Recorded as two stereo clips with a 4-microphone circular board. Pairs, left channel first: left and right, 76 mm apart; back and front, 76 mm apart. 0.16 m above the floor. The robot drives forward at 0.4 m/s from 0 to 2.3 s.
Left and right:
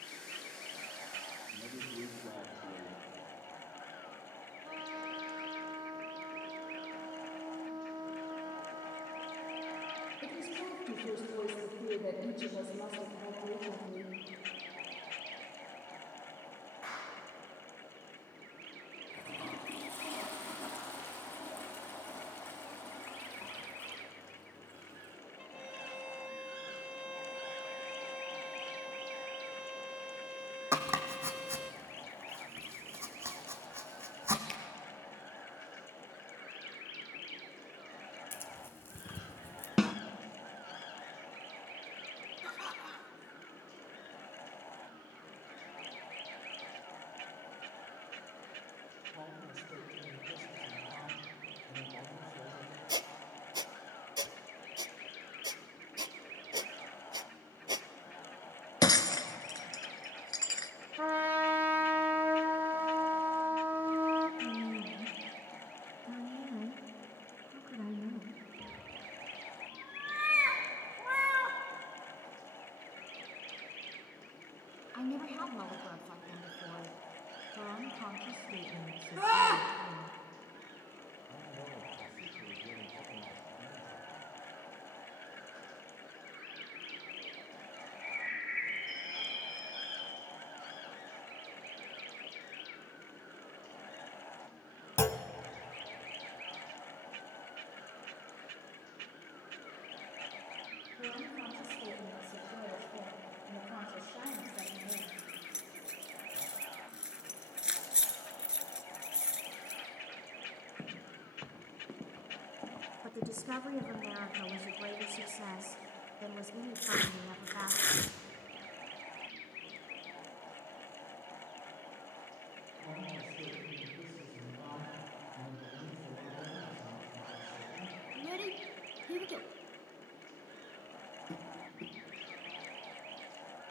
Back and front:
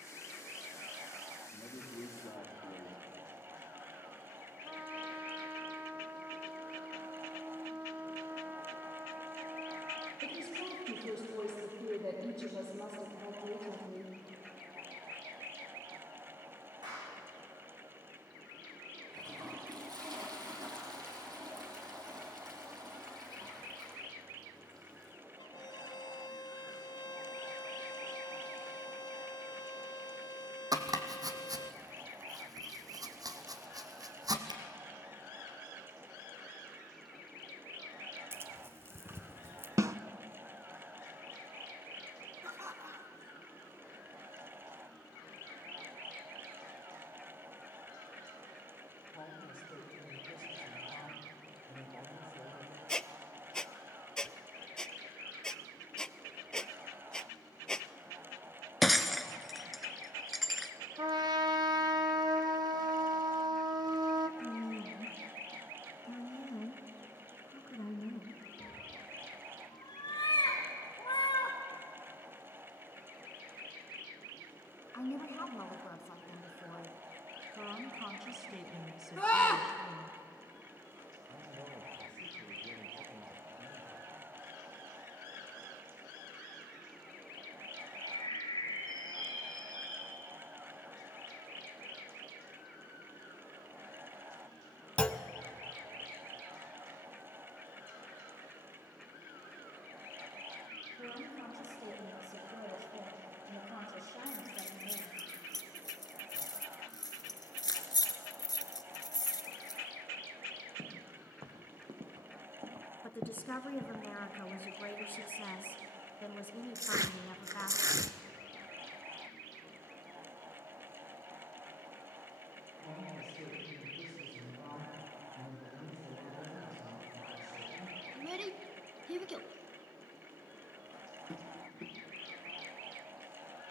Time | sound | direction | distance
1.5 | a man speaking | 145° right | 4.5 m
4.7 | a trumpet | 70° right | 1.3 m
10.2 | a woman speaking | 45° left | 4 m
16.8 | a clap | 15° left | 8.5 m
19.1 | a toilet flushing | 30° left | 5 m
25.4 | a violin | 165° right | 0.8 m
30.7 | chopping | 35° right | 1.6 m
34.5 | a finger snap | 10° left | 3 m
38.3 | tearing paper | 40° left | 1.4 m
39.8 | a snare drum | 5° right | 0.6 m
42.4 | laughter | 10° right | 1.3 m
49.1 | a woman speaking | 120° right | 5 m
52.9 | a squeak | 100° right | 0.5 m
58.8 | breaking glass | 90° left | 0.9 m
61.0 | a trumpet | 25° right | 2 m
64.4 | a woman speaking | 160° right | 1.6 m
68.6 | a cat meowing | 165° right | 4.5 m
74.9 | a woman speaking | 160° left | 1.8 m
77.5 | a woman speaking | 75° right | 1.5 m
79.2 | a scream | 120° right | 1.6 m
81.3 | a man speaking | 40° left | 3 m
88.0 | a bird | 175° right | 3 m
95.0 | a clunk | 110° left | 0.8 m
101.0 | a woman speaking | 35° right | 4.5 m
104.3 | keys jangling | 170° right | 1.4 m
110.8 | footsteps | 10° right | 2.5 m
113.0 | a woman speaking | 125° right | 1.6 m
116.8 | tearing paper | 30° left | 0.7 m
122.8 | a woman speaking | 40° right | 8.5 m
128.1 | a child speaking | 65° right | 0.9 m
131.3 | tapping | 75° left | 3 m